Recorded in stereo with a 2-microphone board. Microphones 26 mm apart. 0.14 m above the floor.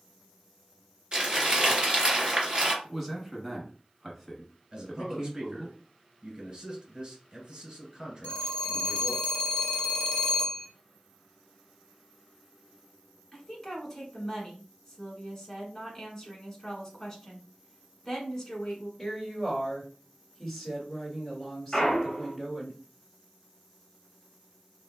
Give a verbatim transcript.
It was after that, I think. As a public speaker, brutal. You can assist this emphasis of contrast with your voice. I think I will take the money, Sylvia said, not answering Estrella's question. Then Mister Waite will... Here you are, he said, riding alongside the window and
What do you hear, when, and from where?
1.1 s crumpling: 35° right (ahead or behind), 1.7 m
2.8 s a man speaking: 10° right (ahead or behind), 1.1 m
4.7 s a man speaking: 25° right (ahead or behind), 1.5 m
8.2 s a phone ringing: 50° left (ahead or behind), 1.1 m
13.3 s a woman speaking: 25° left (ahead or behind), 1.1 m
19.0 s a woman speaking: 5° left (ahead or behind), 1.8 m
21.7 s a clunk: 20° left (ahead or behind), 1.3 m